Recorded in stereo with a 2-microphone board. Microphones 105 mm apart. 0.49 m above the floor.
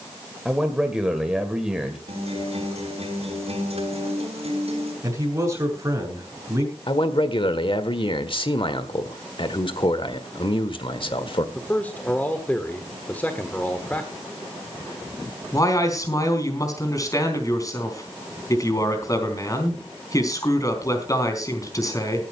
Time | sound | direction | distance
0.5 | a man speaking | 5° right (ahead or behind) | 1.6 m
2.1 | a guitar | 70° right (ahead or behind) | 4 m
5.0 | a man speaking | 30° right (ahead or behind) | 7 m
6.9 | a man speaking | 55° left (ahead or behind) | 1.4 m
11.6 | a man speaking | 15° left (ahead or behind) | 1.4 m
15.5 | a man speaking | 35° left (ahead or behind) | 4 m